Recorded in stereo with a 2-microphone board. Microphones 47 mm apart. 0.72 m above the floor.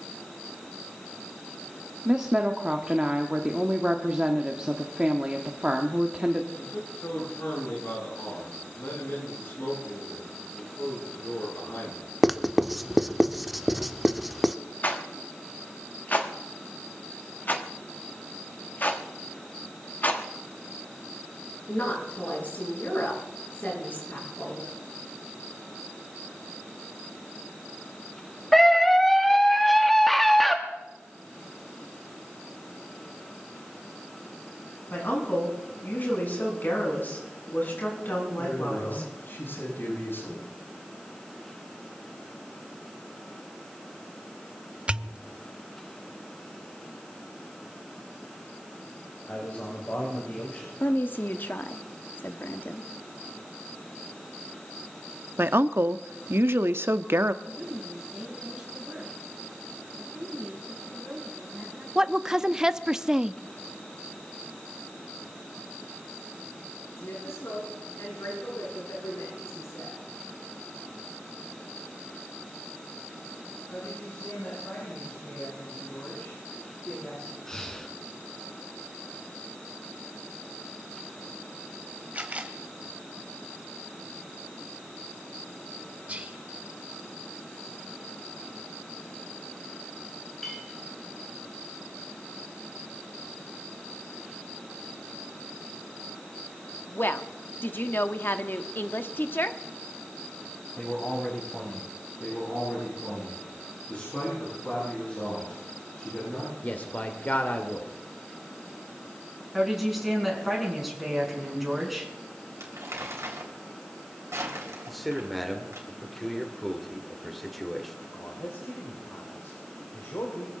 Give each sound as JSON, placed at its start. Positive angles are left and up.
{"t": 2.0, "sound": "a woman speaking", "side_deg": -20, "distance_m": 1.3}
{"t": 6.6, "sound": "a man speaking", "side_deg": 50, "distance_m": 9.0}
{"t": 12.2, "sound": "writing", "side_deg": 0, "distance_m": 0.7}
{"t": 14.8, "sound": "a rattle", "side_deg": 40, "distance_m": 1.5}
{"t": 21.7, "sound": "a woman speaking", "side_deg": 40, "distance_m": 8.5}
{"t": 28.5, "sound": "a scream", "side_deg": 5, "distance_m": 0.9}
{"t": 34.9, "sound": "a woman speaking", "side_deg": 40, "distance_m": 8.0}
{"t": 38.4, "sound": "a man speaking", "side_deg": 50, "distance_m": 8.0}
{"t": 44.9, "sound": "a pop", "side_deg": -20, "distance_m": 0.5}
{"t": 49.3, "sound": "a man speaking", "side_deg": 40, "distance_m": 4.0}
{"t": 50.8, "sound": "a woman speaking", "side_deg": 45, "distance_m": 1.4}
{"t": 55.4, "sound": "a woman speaking", "side_deg": -60, "distance_m": 0.8}
{"t": 57.4, "sound": "a woman speaking", "side_deg": -10, "distance_m": 7.0}
{"t": 62.0, "sound": "a woman speaking", "side_deg": -15, "distance_m": 0.6}
{"t": 67.0, "sound": "a woman speaking", "side_deg": 85, "distance_m": 9.0}
{"t": 73.7, "sound": "a woman speaking", "side_deg": 40, "distance_m": 9.5}
{"t": 77.5, "sound": "breathing", "side_deg": 15, "distance_m": 1.9}
{"t": 82.1, "sound": "a camera shutter", "side_deg": -30, "distance_m": 1.8}
{"t": 86.1, "sound": "whispering", "side_deg": -30, "distance_m": 3.0}
{"t": 90.4, "sound": "a clink", "side_deg": 5, "distance_m": 5.5}
{"t": 96.9, "sound": "a woman speaking", "side_deg": 50, "distance_m": 1.1}
{"t": 100.8, "sound": "a man speaking", "side_deg": 30, "distance_m": 4.0}
{"t": 102.2, "sound": "a man speaking", "side_deg": 30, "distance_m": 9.5}
{"t": 106.6, "sound": "a man speaking", "side_deg": 40, "distance_m": 1.8}
{"t": 109.5, "sound": "a woman speaking", "side_deg": -5, "distance_m": 6.5}
{"t": 112.6, "sound": "crumpling", "side_deg": -75, "distance_m": 3.5}
{"t": 114.9, "sound": "a man speaking", "side_deg": 0, "distance_m": 2.5}
{"t": 118.1, "sound": "a man speaking", "side_deg": 70, "distance_m": 3.5}